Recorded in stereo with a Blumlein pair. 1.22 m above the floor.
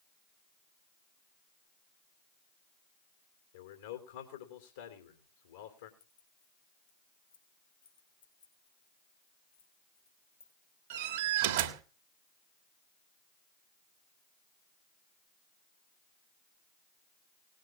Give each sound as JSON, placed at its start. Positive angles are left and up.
{"t": 3.5, "sound": "a man speaking", "azimuth_deg": 60, "distance_m": 3.0}
{"t": 6.0, "sound": "keys jangling", "azimuth_deg": 70, "distance_m": 5.0}
{"t": 10.9, "sound": "a door slam", "azimuth_deg": -50, "distance_m": 1.6}